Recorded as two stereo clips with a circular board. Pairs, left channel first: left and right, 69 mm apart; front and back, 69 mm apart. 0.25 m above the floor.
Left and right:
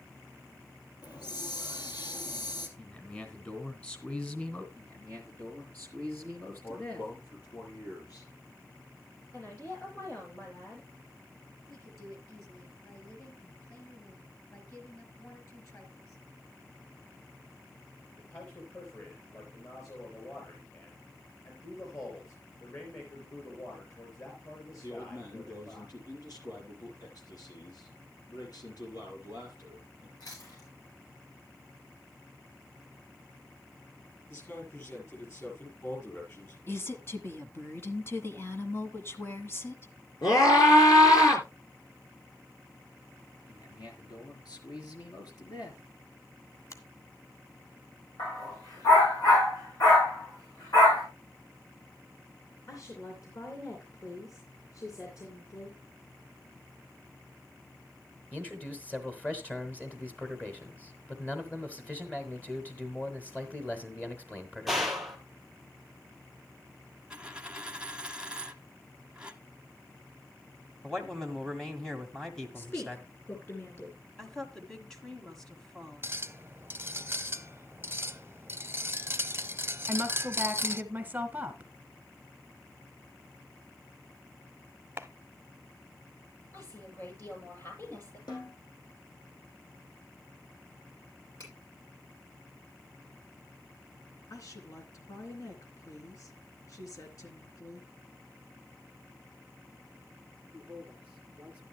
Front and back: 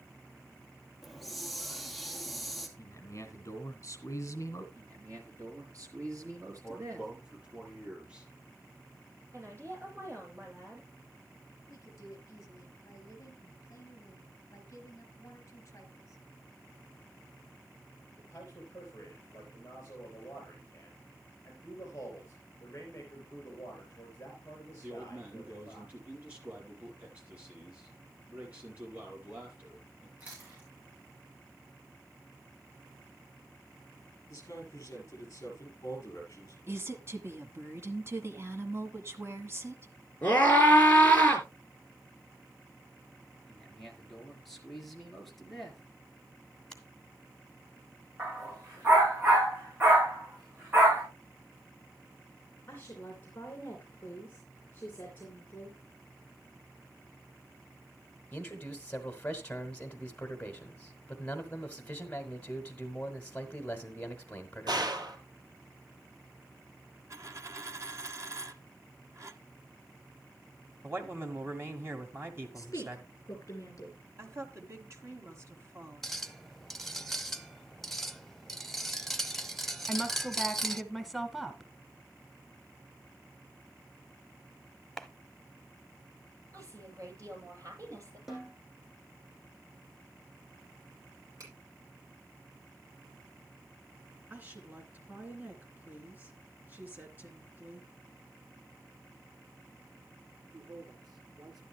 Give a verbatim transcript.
Met me at the door and squeezes me most. Met me at the door and squeezes me most to death. For twenty years. An idea of my own, my lad. We could do it easily by living in plain living, by giving up one or two trifles. The pipes were perforated like the nozzle of a watering can, and through the holes, the rainmaker blew the water towards that part of the sky. The old man goes into indescribable ecstasies, breaks into loud laughter. The sky presented itself in all directions. Is it to be a burden to the animal which wears it? Ah! And at the door squeezes me most to death. I should like to buy a neck, please, she said timidly. He introduced several fresh terms into these perturbations, but none of them of sufficient magnitude to do more than slightly lessen the unexplained perturbation. The white woman will remain here with my people. Speak, Book demanded. I thought the big tree must have fallen. I must go back and give myself up. I see a great deal more happiness than that. I should like to buy an egg, please, she said timidly. Behold us, once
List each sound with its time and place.
1.0 s a hiss: 90° left, 1.8 m
2.8 s a man speaking: 30° left, 2 m
4.8 s a man speaking: 145° left, 4 m
6.6 s a man speaking: 110° left, 6.5 m
9.3 s a woman speaking: 125° left, 9 m
11.7 s a woman speaking: 45° left, 3.5 m
18.2 s a man speaking: 55° left, 4.5 m
24.8 s a man speaking: 110° left, 6 m
30.2 s chewing: 115° left, 5.5 m
34.3 s a man speaking: 45° left, 5.5 m
36.7 s a woman speaking: 135° left, 1.9 m
40.2 s a scream: 70° left, 3.5 m
43.5 s a man speaking: 90° left, 3.5 m
46.7 s a finger snap: 75° left, 2.0 m
48.2 s a dog barking: 120° left, 7 m
52.7 s a woman speaking: 60° left, 3 m
58.3 s a man speaking: 50° left, 1.5 m
64.7 s a gunshot: straight behind, 1.8 m
67.1 s a dropped coin: 160° right, 0.9 m
70.8 s a man speaking: 170° left, 1.8 m
72.5 s a woman speaking: 40° left, 5.5 m
74.2 s a woman speaking: 170° left, 2 m
76.0 s a clink: 85° right, 0.6 m
79.9 s a woman speaking: 100° right, 1.5 m
85.0 s a clap: 90° right, 0.9 m
86.5 s a woman speaking: 140° left, 8.5 m
88.3 s a snare drum: 95° left, 5.5 m
91.4 s a finger snap: 135° left, 10 m
94.3 s a woman speaking: 120° left, 3 m
100.5 s a man speaking: 175° right, 2.5 m